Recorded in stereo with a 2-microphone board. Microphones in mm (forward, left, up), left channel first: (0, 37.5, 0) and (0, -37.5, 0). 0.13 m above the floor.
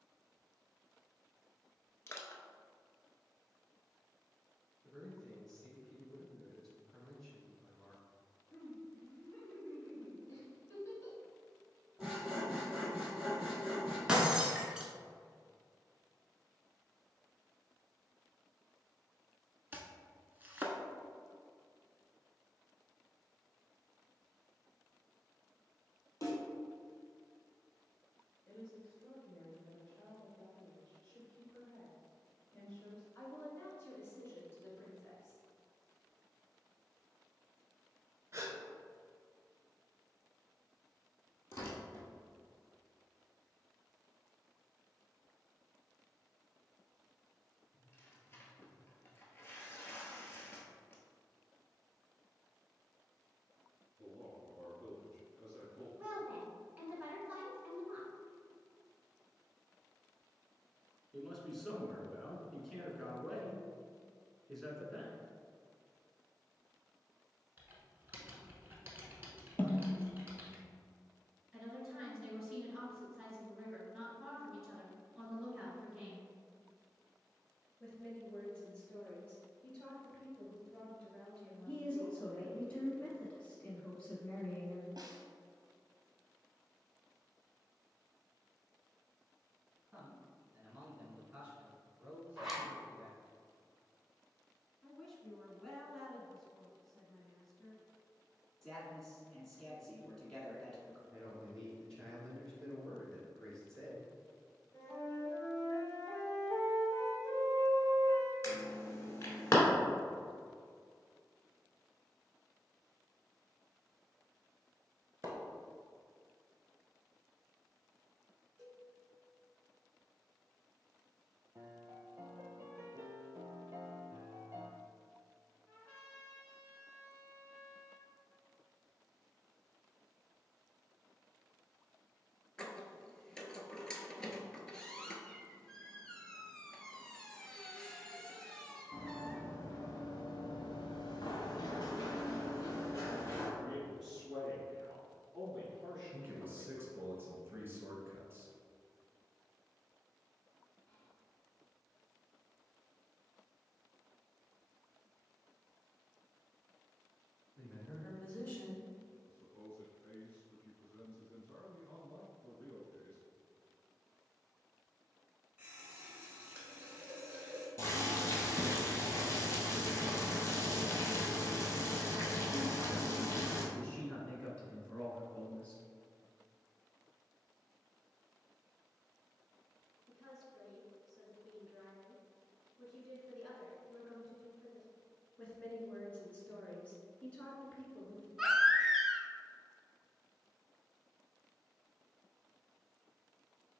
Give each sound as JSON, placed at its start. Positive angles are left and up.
{"t": 2.1, "sound": "crushing", "side_deg": 35, "distance_m": 0.6}
{"t": 4.8, "sound": "a man speaking", "side_deg": 5, "distance_m": 1.3}
{"t": 8.5, "sound": "laughter", "side_deg": 30, "distance_m": 1.5}
{"t": 10.3, "sound": "a giggle", "side_deg": 35, "distance_m": 1.6}
{"t": 12.0, "sound": "sawing", "side_deg": -10, "distance_m": 1.3}
{"t": 14.1, "sound": "breaking glass", "side_deg": -15, "distance_m": 0.9}
{"t": 19.7, "sound": "chopping", "side_deg": -25, "distance_m": 0.5}
{"t": 26.2, "sound": "a snare drum", "side_deg": 45, "distance_m": 1.6}
{"t": 28.5, "sound": "a woman speaking", "side_deg": 15, "distance_m": 1.5}
{"t": 33.1, "sound": "a woman speaking", "side_deg": 30, "distance_m": 1.4}
{"t": 38.3, "sound": "a gasp", "side_deg": -40, "distance_m": 0.8}
{"t": 41.5, "sound": "tearing paper", "side_deg": 30, "distance_m": 1.4}
{"t": 47.7, "sound": "tearing paper", "side_deg": 30, "distance_m": 0.9}
{"t": 54.0, "sound": "a man speaking", "side_deg": -10, "distance_m": 1.8}
{"t": 56.0, "sound": "a woman speaking", "side_deg": -20, "distance_m": 1.2}
{"t": 61.1, "sound": "a man speaking", "side_deg": 0, "distance_m": 1.1}
{"t": 67.6, "sound": "typing on a keyboard", "side_deg": -30, "distance_m": 0.9}
{"t": 69.6, "sound": "a snare drum", "side_deg": 30, "distance_m": 0.6}
{"t": 71.5, "sound": "a woman speaking", "side_deg": -5, "distance_m": 1.9}
{"t": 77.8, "sound": "a woman speaking", "side_deg": 15, "distance_m": 2.0}
{"t": 81.7, "sound": "a woman speaking", "side_deg": 15, "distance_m": 1.2}
{"t": 85.0, "sound": "a snare drum", "side_deg": -65, "distance_m": 0.7}
{"t": 89.9, "sound": "a man speaking", "side_deg": -25, "distance_m": 1.4}
{"t": 92.4, "sound": "a zipper", "side_deg": -5, "distance_m": 1.2}
{"t": 94.8, "sound": "a woman speaking", "side_deg": 5, "distance_m": 1.1}
{"t": 98.6, "sound": "a man speaking", "side_deg": 5, "distance_m": 1.5}
{"t": 101.1, "sound": "a man speaking", "side_deg": 5, "distance_m": 1.4}
{"t": 104.7, "sound": "a flute", "side_deg": 35, "distance_m": 1.4}
{"t": 108.4, "sound": "an alarm", "side_deg": 35, "distance_m": 1.3}
{"t": 115.2, "sound": "a splash", "side_deg": -40, "distance_m": 1.0}
{"t": 118.6, "sound": "a cowbell", "side_deg": -40, "distance_m": 1.6}
{"t": 121.5, "sound": "a piano", "side_deg": -40, "distance_m": 0.6}
{"t": 125.7, "sound": "a trumpet", "side_deg": 20, "distance_m": 1.6}
{"t": 132.6, "sound": "a squeak", "side_deg": 10, "distance_m": 0.7}
{"t": 138.9, "sound": "running footsteps", "side_deg": 20, "distance_m": 1.7}
{"t": 143.6, "sound": "a man speaking", "side_deg": -5, "distance_m": 1.6}
{"t": 146.1, "sound": "a man speaking", "side_deg": -30, "distance_m": 1.1}
{"t": 150.9, "sound": "whispering", "side_deg": 20, "distance_m": 1.1}
{"t": 157.6, "sound": "a man speaking", "side_deg": 20, "distance_m": 1.6}
{"t": 159.3, "sound": "a man speaking", "side_deg": 25, "distance_m": 1.2}
{"t": 165.6, "sound": "a running tap", "side_deg": -25, "distance_m": 1.1}
{"t": 167.8, "sound": "boiling", "side_deg": 35, "distance_m": 1.2}
{"t": 173.7, "sound": "a man speaking", "side_deg": 20, "distance_m": 1.3}
{"t": 180.1, "sound": "a woman speaking", "side_deg": 0, "distance_m": 1.7}
{"t": 185.4, "sound": "a woman speaking", "side_deg": 20, "distance_m": 1.3}
{"t": 188.4, "sound": "a baby crying", "side_deg": -5, "distance_m": 0.6}